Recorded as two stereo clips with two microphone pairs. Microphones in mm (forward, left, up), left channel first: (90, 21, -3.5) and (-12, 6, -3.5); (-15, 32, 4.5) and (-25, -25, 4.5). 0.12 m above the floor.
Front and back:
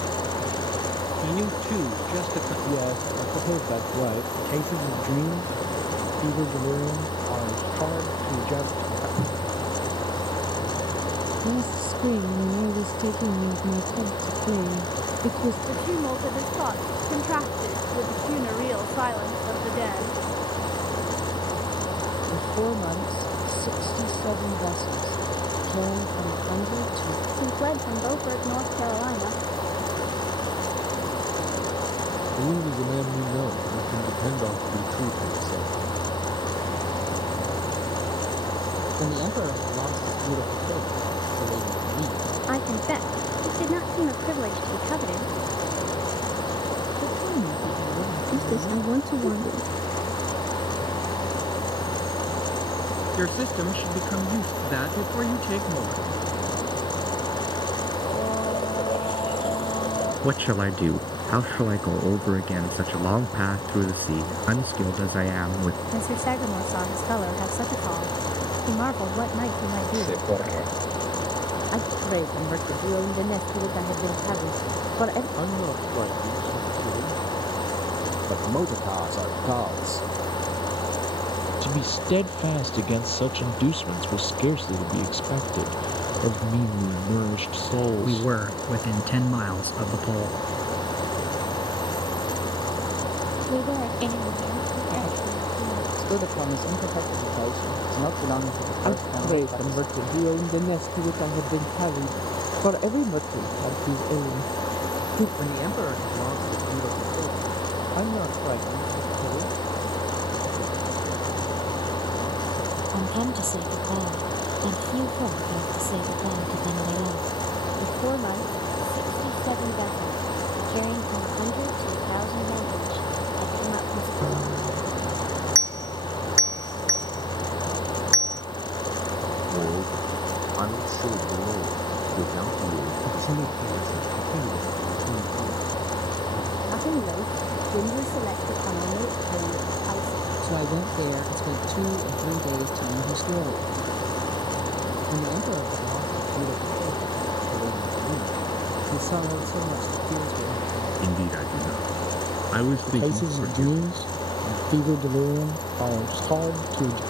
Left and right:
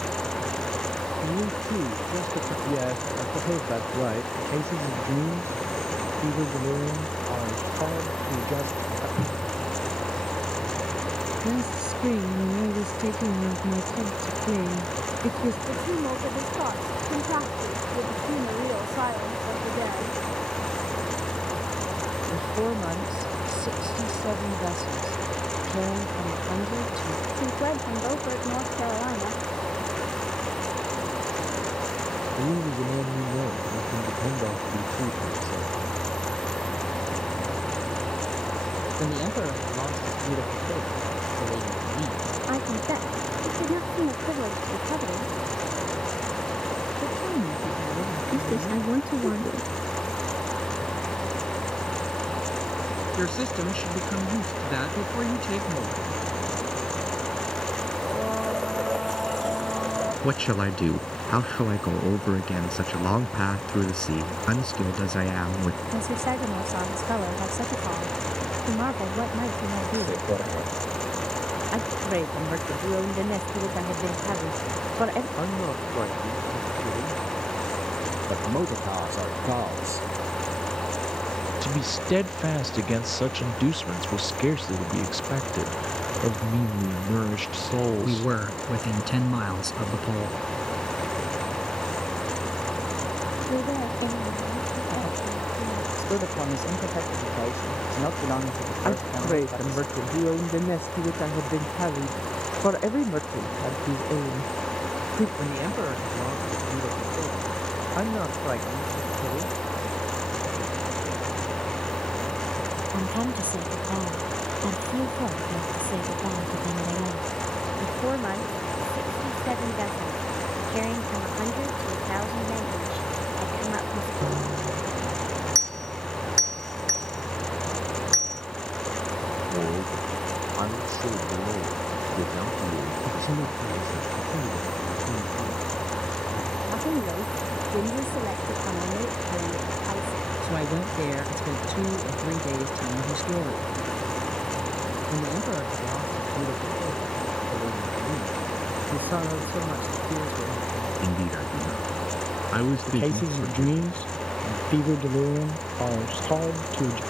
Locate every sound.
1.2 s a man speaking: 85° right
2.7 s a man speaking: 10° right
4.4 s a man speaking: 60° right
9.2 s a cupboard door: 165° left
11.4 s a woman speaking: 175° right
15.7 s a woman speaking: 95° right
22.3 s a woman speaking: 25° right
27.4 s a woman speaking: 60° left
32.4 s a man speaking: 80° right
39.0 s a man speaking: 150° left
42.5 s a woman speaking: 75° right
47.0 s a woman speaking: 10° left
48.3 s a woman speaking: 155° right
53.2 s a woman speaking: 40° left
58.0 s a blender: 15° right
60.2 s a man speaking: 140° left
65.9 s a woman speaking: 60° right
69.9 s a man speaking: 90° right
71.7 s a woman speaking: 45° right
75.4 s a man speaking: 40° left
78.3 s a man speaking: 115° right
81.6 s a man speaking: 10° right
88.0 s a man speaking: 10° left
93.5 s a woman speaking: 90° left
96.0 s a man speaking: 45° left
98.8 s a woman speaking: 35° left
105.4 s a man speaking: 50° right
108.0 s a man speaking: 10° right
112.9 s a woman speaking: 160° right
117.8 s a woman speaking: 30° right
124.2 s a bicycle bell: 110° right
129.5 s a man speaking: 110° right
133.1 s a man speaking: 80° left
136.7 s a woman speaking: 50° right
140.4 s a woman speaking: 160° right
145.1 s a man speaking: 160° right
151.0 s a man speaking: 50° left
152.9 s a man speaking: 145° left